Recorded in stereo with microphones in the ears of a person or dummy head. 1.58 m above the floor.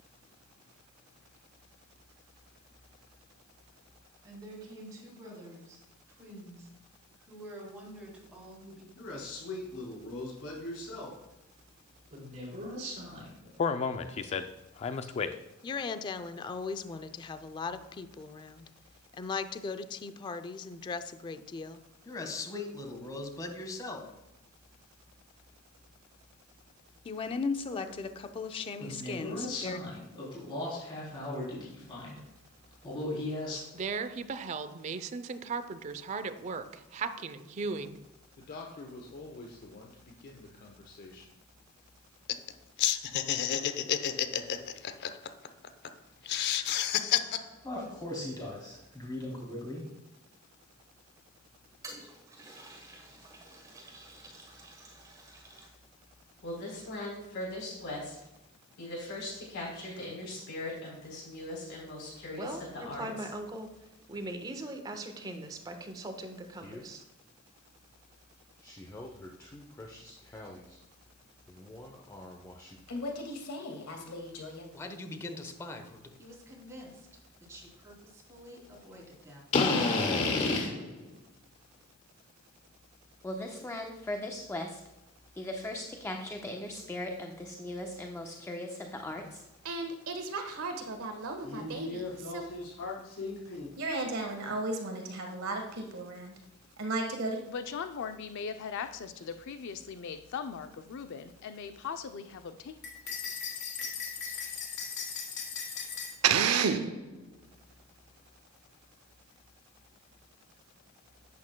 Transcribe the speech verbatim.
And there came two brothers, twins, who were a wonder to all who beheld. You're a sweet little rosebud yourself. But never a sign. For a moment, he said, I must wait. Your Aunt Ellen always wanted to have a lot of people around, and liked to go to tea parties and dress a great deal. You're a sweet little rosebud yourself. He went in and selected a couple of chamois skins. Never a sign of the lost half hour did he find, although he asked. There he beheld masons and carpenters hard at work, hacking and hewing. The doctor was always the one to begin the conversation. Well, of course he does, agreed Uncle Gregory. Will this land furthest west be the first to capture the inner spirit of this newest and most curious well, of the arts? Well, replied my uncle, we may easily ascertain this by consulting the compass. She held her two precious callies in one arm while she... And what did he say? Asked Lady Julia. Why did you begin to spy? He was convinced that she purposefully avoided them. Will this land furthest west be the first to capture the inner spirit of this newest and most curious of the arts? And it is right hard to go about alone with my baby. So your Aunt Ellen always wanted to have a lot of people around, and liked to go to... But John Hornby may have had access to the previously made thumb mark of Reuben, and may possibly have obtained...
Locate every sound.
4.2 s a woman speaking: 25° right (ahead or behind), 5 m; by 8.8 s 5° right (ahead or behind), 3 m
8.9 s a man speaking: 85° left, 4.5 m
12.1 s a man speaking: 45° right (ahead or behind), 4.5 m
13.6 s a man speaking: 35° left (ahead or behind), 0.5 m
15.6 s a woman speaking: 30° left (ahead or behind), 0.6 m
22.1 s a man speaking: 25° left (ahead or behind), 1.6 m
27.1 s a woman speaking: 35° left (ahead or behind), 0.8 m
28.8 s a man speaking: 30° left (ahead or behind), 3.5 m
33.7 s a woman speaking: 40° right (ahead or behind), 0.7 m
38.4 s a man speaking: 50° left (ahead or behind), 1.1 m
42.3 s laughter: 60° left (ahead or behind), 0.8 m
47.6 s a man speaking: 20° left (ahead or behind), 2.5 m
51.8 s a toilet flushing: 15° right (ahead or behind), 1.3 m
56.4 s a woman speaking: 60° left (ahead or behind), 4 m
62.4 s a woman speaking: 25° right (ahead or behind), 1.2 m
66.6 s a man speaking: 20° left (ahead or behind), 0.8 m
72.9 s a woman speaking: 80° left, 2 m
74.7 s a man speaking: 15° left (ahead or behind), 1.1 m
76.2 s a woman speaking: 15° right (ahead or behind), 3.5 m
79.5 s a drill: 35° left (ahead or behind), 1.8 m
83.2 s a woman speaking: 10° left (ahead or behind), 0.9 m
89.7 s a woman speaking: 85° right, 1.4 m
91.4 s a man speaking: 90° left, 4.5 m
93.8 s a woman speaking: 65° right (ahead or behind), 1.5 m
97.5 s a woman speaking: 65° left (ahead or behind), 0.6 m
102.8 s cutlery clinking: 65° left (ahead or behind), 2 m
106.2 s a drill: 85° right, 0.6 m